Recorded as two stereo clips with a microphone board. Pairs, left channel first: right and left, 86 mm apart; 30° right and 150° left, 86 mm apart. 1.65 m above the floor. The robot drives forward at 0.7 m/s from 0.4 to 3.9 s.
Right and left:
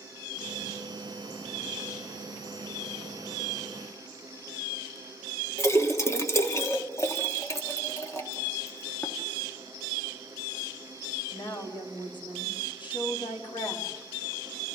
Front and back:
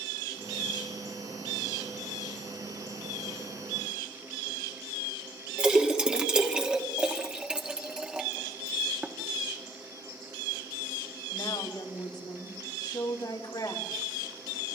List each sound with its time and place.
5.6 s a splash: 130° right, 1.4 m
11.3 s a woman speaking: 65° right, 3 m